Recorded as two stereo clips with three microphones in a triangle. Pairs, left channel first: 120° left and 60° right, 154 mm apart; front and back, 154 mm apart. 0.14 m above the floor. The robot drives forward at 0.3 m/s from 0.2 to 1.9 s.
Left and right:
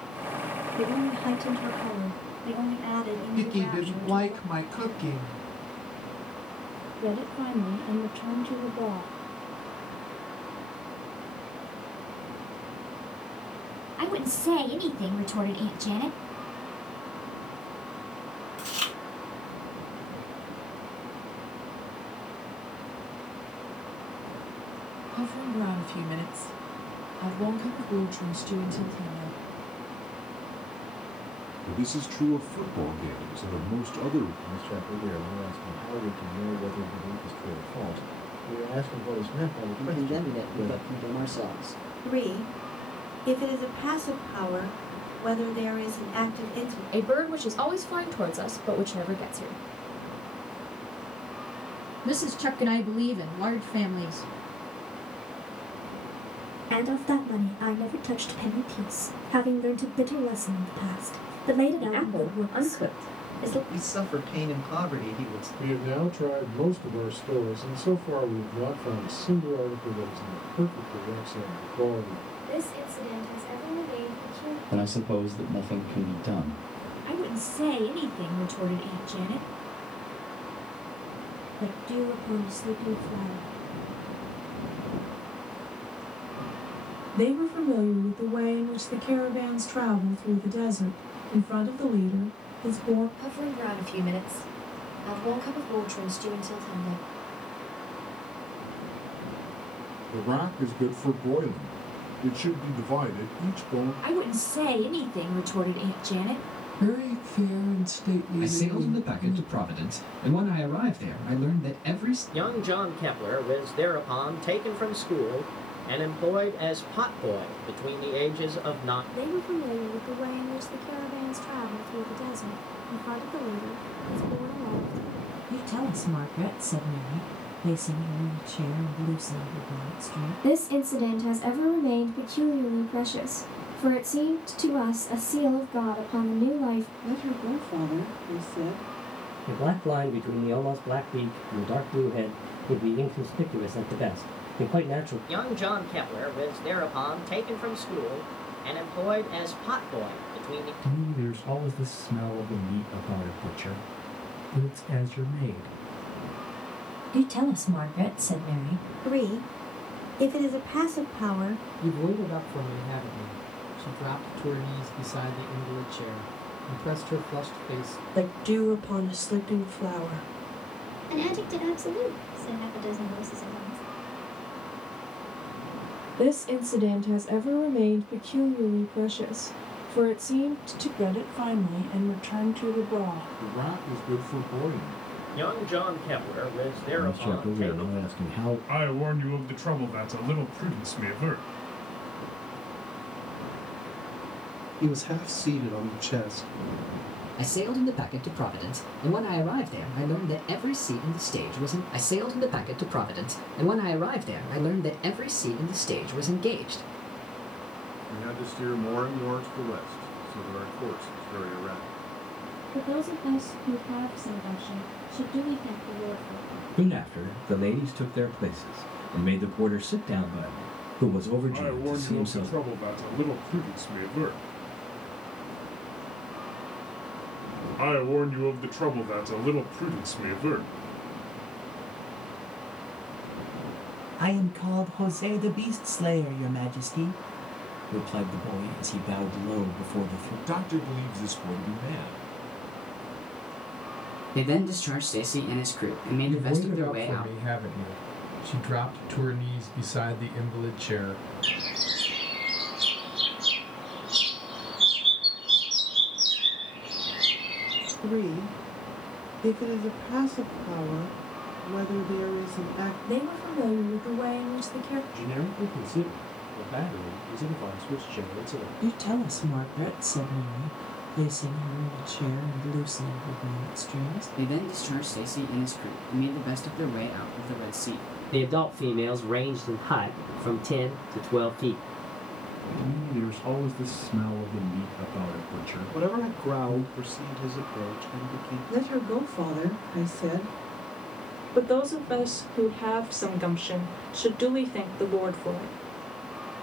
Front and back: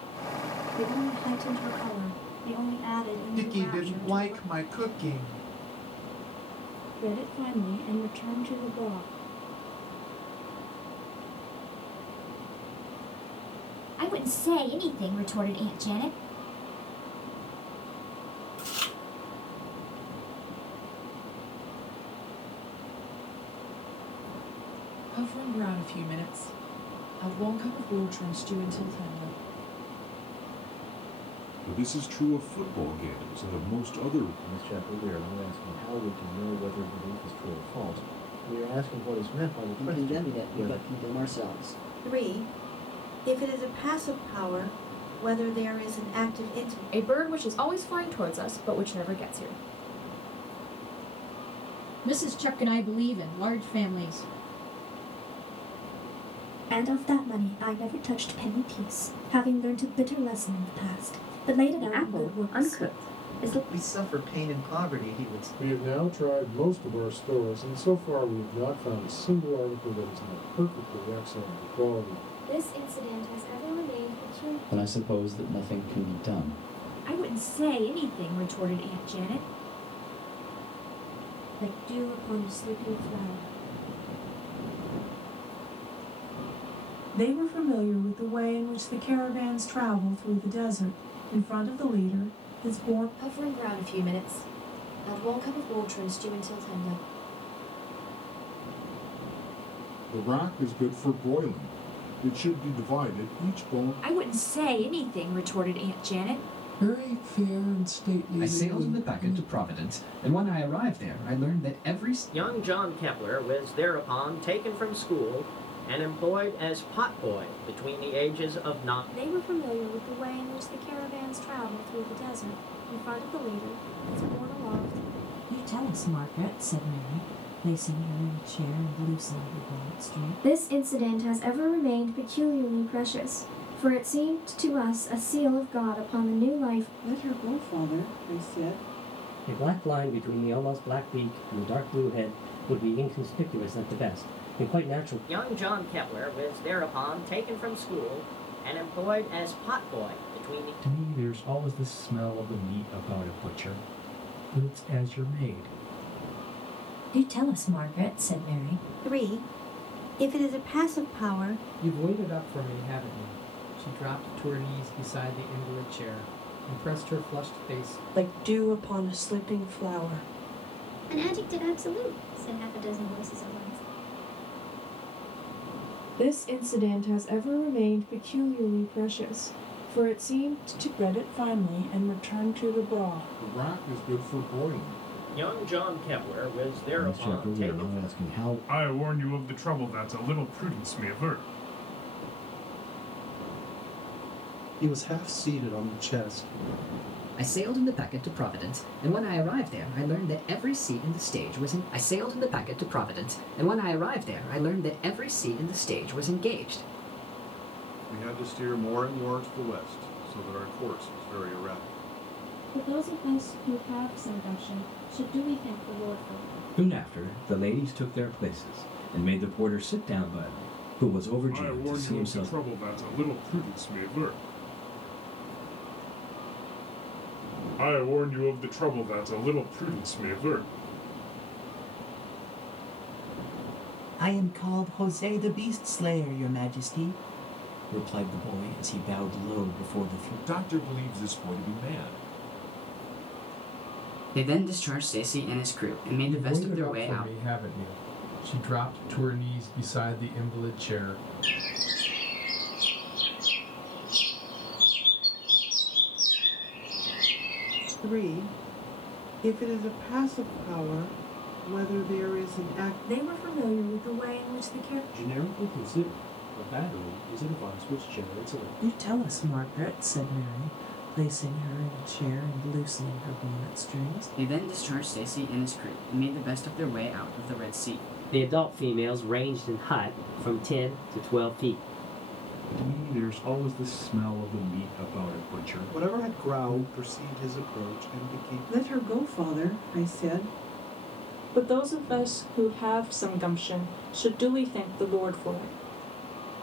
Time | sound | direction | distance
0.8 | a woman speaking | 50° right | 3 m
3.4 | a woman speaking | 170° right | 1.7 m
7.0 | a woman speaking | 20° right | 3 m
14.0 | a woman speaking | 25° right | 1.3 m
18.6 | chewing | 55° right | 2.5 m
25.1 | a woman speaking | 45° right | 4 m
31.7 | a man speaking | 20° right | 3 m
34.4 | a man speaking | 140° right | 1.9 m
39.8 | a man speaking | 30° right | 3 m
42.0 | a woman speaking | 175° right | 1.3 m
46.9 | a woman speaking | 55° right | 1.2 m
52.0 | a woman speaking | 15° right | 2 m
56.7 | a woman speaking | 30° right | 2 m
61.8 | a woman speaking | 75° right | 1.6 m
63.7 | a man speaking | 140° right | 1.6 m
65.6 | a man speaking | 50° right | 2.5 m
72.5 | a woman speaking | 50° right | 2.5 m
74.7 | a man speaking | 50° right | 3 m
77.0 | a woman speaking | 75° right | 1.9 m
81.6 | a woman speaking | 30° right | 2.5 m
87.1 | a woman speaking | 120° right | 1.9 m
93.2 | a woman speaking | 45° right | 2.5 m
100.1 | a man speaking | 40° right | 3 m
104.0 | a woman speaking | 95° right | 1.4 m
106.8 | a woman speaking | 30° right | 1.1 m
108.4 | a man speaking | 65° right | 3 m
112.3 | a man speaking | 65° right | 1.2 m
119.1 | a woman speaking | 95° right | 1.1 m
125.5 | a woman speaking | 10° right | 1.3 m
130.4 | a woman speaking | 135° left | 1.5 m
137.0 | a woman speaking | 20° right | 4 m
139.5 | a man speaking | 20° right | 3 m
145.3 | a man speaking | 135° right | 1.0 m
150.8 | a man speaking | straight behind | 1.6 m
157.1 | a woman speaking | 50° right | 3 m
159.1 | a woman speaking | 85° right | 1.0 m
161.8 | a man speaking | 135° left | 1.7 m
168.2 | a woman speaking | 150° right | 1.7 m
171.1 | a woman speaking | 75° right | 1.9 m
176.2 | a woman speaking | 20° right | 3 m
181.0 | a woman speaking | 40° right | 4 m
183.4 | a man speaking | 40° right | 2.5 m
185.3 | a man speaking | 165° right | 1.5 m
187.0 | a man speaking | 5° right | 1.1 m
188.7 | a man speaking | 70° right | 2.5 m
194.8 | a man speaking | 35° right | 3 m
197.4 | a man speaking | 135° left | 1.4 m
201.9 | a man speaking | 65° right | 1.2 m
208.1 | a man speaking | 90° right | 1.3 m
212.7 | a woman speaking | 5° right | 1.5 m
216.8 | a man speaking | 30° right | 2 m
221.5 | a man speaking | 20° right | 2 m
227.8 | a man speaking | 35° right | 3 m
234.2 | a man speaking | 30° right | 2 m
240.5 | a man speaking | 35° right | 1.2 m
244.3 | a man speaking | 145° left | 1.6 m
246.3 | a man speaking | 40° right | 1.4 m
251.4 | a bird | 10° right | 0.7 m
258.0 | a woman speaking | 90° right | 2 m
263.1 | a woman speaking | 120° right | 2 m
265.1 | a man speaking | 35° right | 2.5 m
268.8 | a woman speaking | 130° left | 1.3 m
274.4 | a man speaking | 135° left | 1.3 m
278.3 | a man speaking | 30° right | 1.6 m
282.8 | a man speaking | 105° right | 1.4 m
285.9 | a man speaking | 125° right | 1.2 m
288.7 | a woman speaking | 115° right | 1.5 m
291.6 | a woman speaking | 140° right | 1.7 m